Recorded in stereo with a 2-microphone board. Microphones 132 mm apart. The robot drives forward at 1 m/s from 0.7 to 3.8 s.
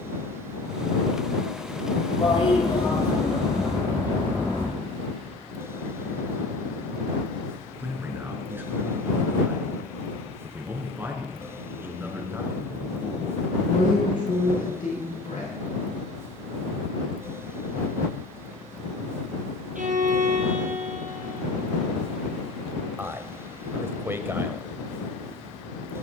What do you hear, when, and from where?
2.2 s a toilet flushing: 45° left (ahead or behind), 3 m; by 4.7 s 30° left (ahead or behind), 4 m
7.8 s a man speaking: 15° right (ahead or behind), 3.5 m
13.7 s a woman speaking: 75° left (ahead or behind), 6 m
19.8 s a violin: 85° right, 2 m
23.0 s a man speaking: 20° right (ahead or behind), 0.9 m